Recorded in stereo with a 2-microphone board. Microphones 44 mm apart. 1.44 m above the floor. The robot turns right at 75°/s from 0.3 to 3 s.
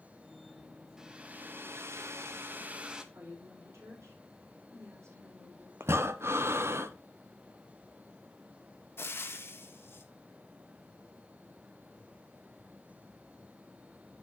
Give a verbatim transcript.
Are you going to church? Yes.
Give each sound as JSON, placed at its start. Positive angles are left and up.
{"t": 1.0, "sound": "a hair dryer", "azimuth_deg": -170, "distance_m": 1.0}
{"t": 3.1, "sound": "a woman speaking", "side_deg": -70, "distance_m": 4.0}
{"t": 5.8, "sound": "breathing", "side_deg": -65, "distance_m": 0.6}
{"t": 9.0, "sound": "frying", "side_deg": 55, "distance_m": 1.2}